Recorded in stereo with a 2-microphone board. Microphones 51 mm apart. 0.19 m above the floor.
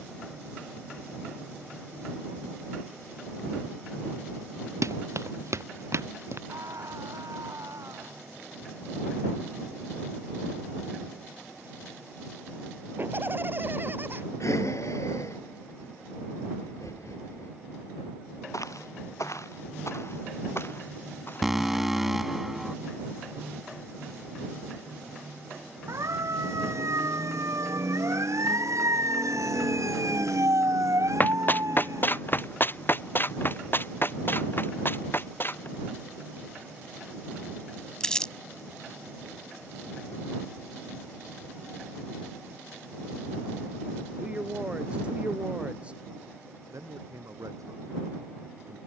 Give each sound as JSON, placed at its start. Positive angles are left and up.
{"t": 4.8, "sound": "running footsteps", "side_deg": -70}
{"t": 6.5, "sound": "a scream", "side_deg": -85}
{"t": 13.0, "sound": "laughter", "side_deg": -45}
{"t": 14.4, "sound": "breathing", "side_deg": 70}
{"t": 18.5, "sound": "footsteps", "side_deg": 85}
{"t": 21.4, "sound": "an alarm", "side_deg": -5}
{"t": 25.9, "sound": "a siren", "side_deg": -65}
{"t": 31.2, "sound": "running footsteps", "side_deg": 35}
{"t": 38.0, "sound": "crumpling", "side_deg": 15}
{"t": 44.2, "sound": "a man speaking", "side_deg": -25}
{"t": 46.7, "sound": "a man speaking", "side_deg": -80}